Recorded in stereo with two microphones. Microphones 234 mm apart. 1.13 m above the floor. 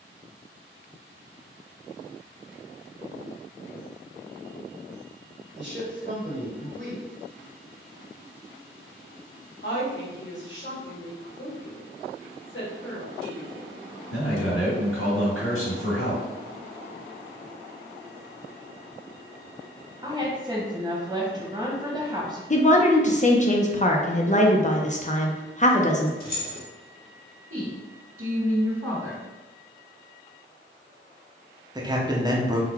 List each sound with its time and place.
5.6 s a man speaking: 45° right (ahead or behind), 1.8 m
9.6 s a woman speaking: 55° left (ahead or behind), 1.7 m
14.1 s a man speaking: 70° left (ahead or behind), 2.0 m
20.0 s a woman speaking: 20° right (ahead or behind), 0.8 m
22.5 s a woman speaking: 35° left (ahead or behind), 0.6 m
26.2 s keys jangling: 45° left (ahead or behind), 1.6 m
27.5 s a woman speaking: 80° right, 1.8 m
31.8 s a man speaking: 20° right (ahead or behind), 0.7 m